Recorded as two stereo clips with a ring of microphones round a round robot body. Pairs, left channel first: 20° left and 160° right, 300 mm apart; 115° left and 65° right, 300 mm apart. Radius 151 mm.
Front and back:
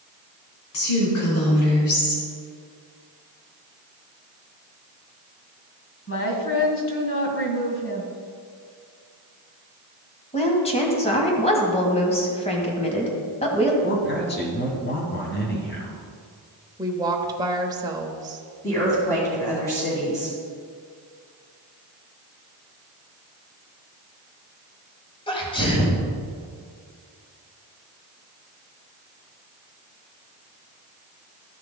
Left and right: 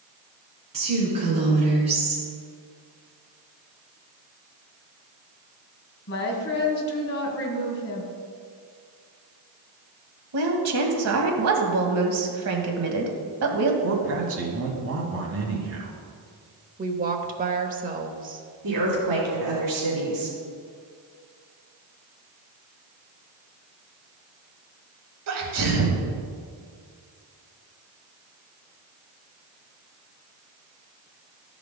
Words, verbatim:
two kilometers. My friends do not remove him. Well, chances are it was a bull moose, Frank admitted. But we'll. Poor Patsy won't want one anyhow. We walked by ourselves. The earthquake in other cities.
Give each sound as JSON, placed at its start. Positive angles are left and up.
{"t": 0.7, "sound": "a woman speaking", "azimuth_deg": 0, "distance_m": 3.5}
{"t": 6.1, "sound": "a woman speaking", "azimuth_deg": 65, "distance_m": 2.5}
{"t": 10.3, "sound": "a woman speaking", "azimuth_deg": -45, "distance_m": 1.7}
{"t": 13.8, "sound": "a man speaking", "azimuth_deg": -30, "distance_m": 2.5}
{"t": 16.8, "sound": "a woman speaking", "azimuth_deg": -95, "distance_m": 0.9}
{"t": 18.6, "sound": "a woman speaking", "azimuth_deg": -55, "distance_m": 2.5}
{"t": 25.3, "sound": "a sneeze", "azimuth_deg": -50, "distance_m": 1.7}